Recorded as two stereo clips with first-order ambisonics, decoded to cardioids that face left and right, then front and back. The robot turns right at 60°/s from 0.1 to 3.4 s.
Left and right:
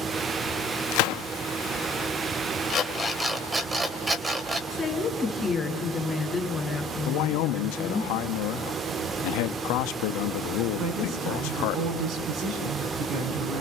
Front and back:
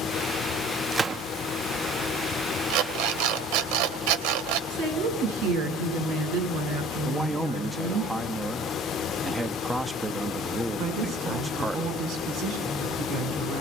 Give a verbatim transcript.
Say, look here, he demanded one afternoon. The Wyomings had a high north and had prospered under the rule of Big Boss Carter.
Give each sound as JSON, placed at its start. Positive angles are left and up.
{"t": 0.9, "sound": "a gunshot", "azimuth_deg": 100, "distance_m": 1.0}
{"t": 2.7, "sound": "an alarm clock", "azimuth_deg": 150, "distance_m": 2.5}
{"t": 4.7, "sound": "a woman speaking", "azimuth_deg": 180, "distance_m": 9.5}
{"t": 7.0, "sound": "a man speaking", "azimuth_deg": 95, "distance_m": 1.1}
{"t": 10.8, "sound": "a woman speaking", "azimuth_deg": -140, "distance_m": 7.0}